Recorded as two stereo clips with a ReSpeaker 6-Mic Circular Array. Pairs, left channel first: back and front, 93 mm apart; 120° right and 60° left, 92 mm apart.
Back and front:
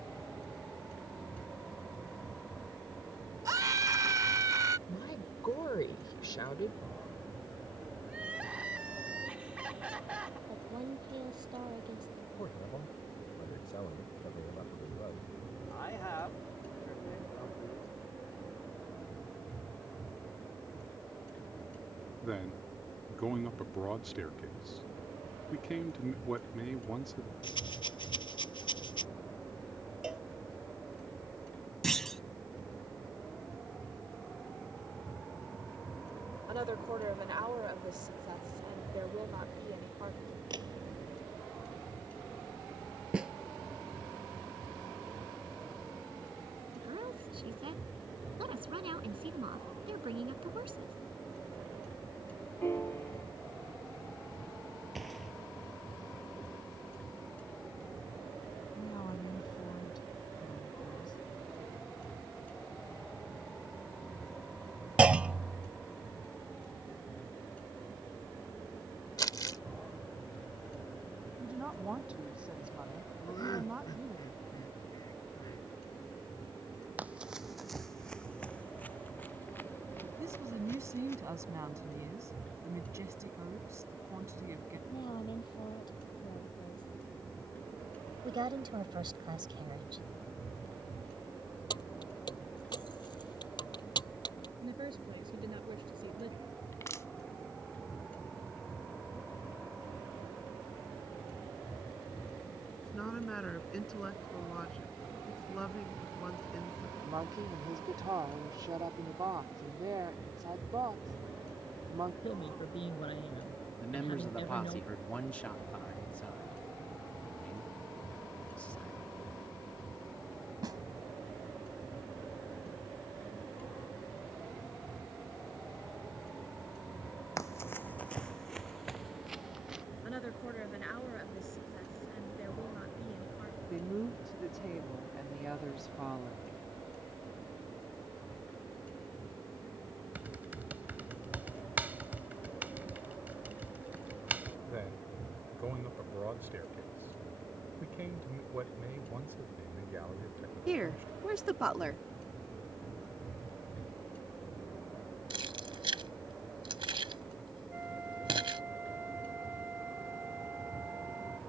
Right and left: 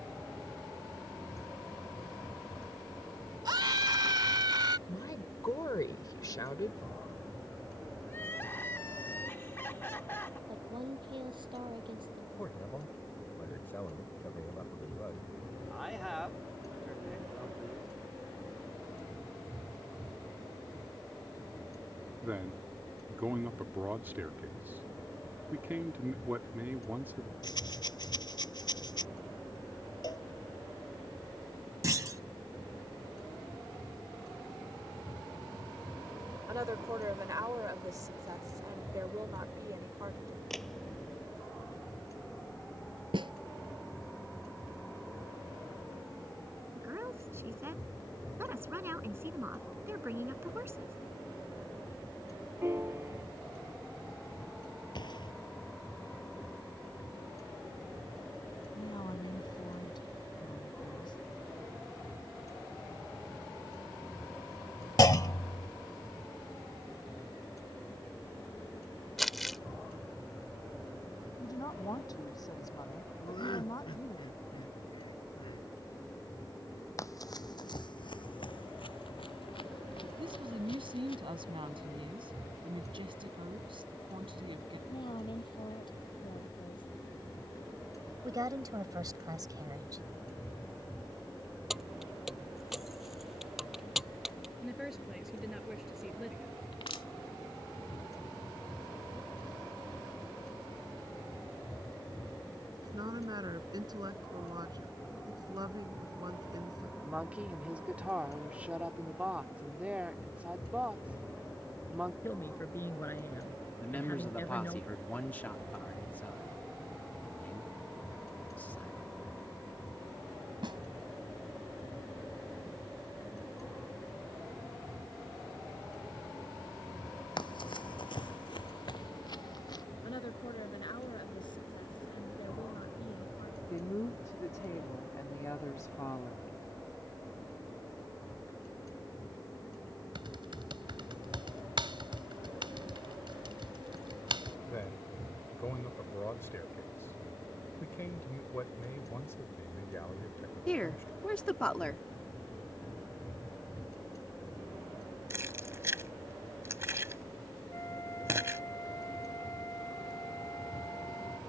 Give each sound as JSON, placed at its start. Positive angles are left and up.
{"t": 3.5, "sound": "a scream", "azimuth_deg": 40}
{"t": 4.9, "sound": "a woman speaking", "azimuth_deg": -155}
{"t": 8.1, "sound": "crying", "azimuth_deg": -70}
{"t": 10.5, "sound": "a woman speaking", "azimuth_deg": 35}
{"t": 12.4, "sound": "a man speaking", "azimuth_deg": 175}
{"t": 15.7, "sound": "a man speaking", "azimuth_deg": 145}
{"t": 22.2, "sound": "a man speaking", "azimuth_deg": 95}
{"t": 27.4, "sound": "a rattle", "azimuth_deg": -155}
{"t": 30.0, "sound": "a cowbell", "azimuth_deg": -80}
{"t": 31.8, "sound": "a clunk", "azimuth_deg": 100}
{"t": 36.5, "sound": "a woman speaking", "azimuth_deg": 20}
{"t": 40.5, "sound": "a door slam", "azimuth_deg": -35}
{"t": 43.1, "sound": "a snare drum", "azimuth_deg": 80}
{"t": 46.8, "sound": "a woman speaking", "azimuth_deg": 0}
{"t": 52.6, "sound": "a piano", "azimuth_deg": 120}
{"t": 55.0, "sound": "a gunshot", "azimuth_deg": -90}
{"t": 58.8, "sound": "a woman speaking", "azimuth_deg": -150}
{"t": 65.0, "sound": "a clunk", "azimuth_deg": -75}
{"t": 69.2, "sound": "crumpling", "azimuth_deg": 150}
{"t": 71.4, "sound": "a woman speaking", "azimuth_deg": -75}
{"t": 73.2, "sound": "laughter", "azimuth_deg": -140}
{"t": 77.0, "sound": "running footsteps", "azimuth_deg": -70}
{"t": 80.2, "sound": "a woman speaking", "azimuth_deg": 55}
{"t": 84.9, "sound": "a woman speaking", "azimuth_deg": -145}
{"t": 88.2, "sound": "a woman speaking", "azimuth_deg": 20}
{"t": 91.7, "sound": "keys jangling", "azimuth_deg": 145}
{"t": 94.6, "sound": "a woman speaking", "azimuth_deg": -25}
{"t": 96.7, "sound": "crushing", "azimuth_deg": -125}
{"t": 102.7, "sound": "a woman speaking", "azimuth_deg": 100}
{"t": 107.0, "sound": "a woman speaking", "azimuth_deg": -5}
{"t": 112.2, "sound": "a man speaking", "azimuth_deg": 180}
{"t": 113.8, "sound": "a man speaking", "azimuth_deg": -140}
{"t": 120.6, "sound": "a snare drum", "azimuth_deg": 40}
{"t": 127.4, "sound": "running footsteps", "azimuth_deg": -130}
{"t": 130.1, "sound": "a woman speaking", "azimuth_deg": -95}
{"t": 133.7, "sound": "a woman speaking", "azimuth_deg": -85}
{"t": 140.2, "sound": "typing on a keyboard", "azimuth_deg": 70}
{"t": 144.7, "sound": "a man speaking", "azimuth_deg": -60}
{"t": 150.7, "sound": "a woman speaking", "azimuth_deg": -65}
{"t": 155.3, "sound": "keys jangling", "azimuth_deg": 0}
{"t": 157.7, "sound": "a flute", "azimuth_deg": -70}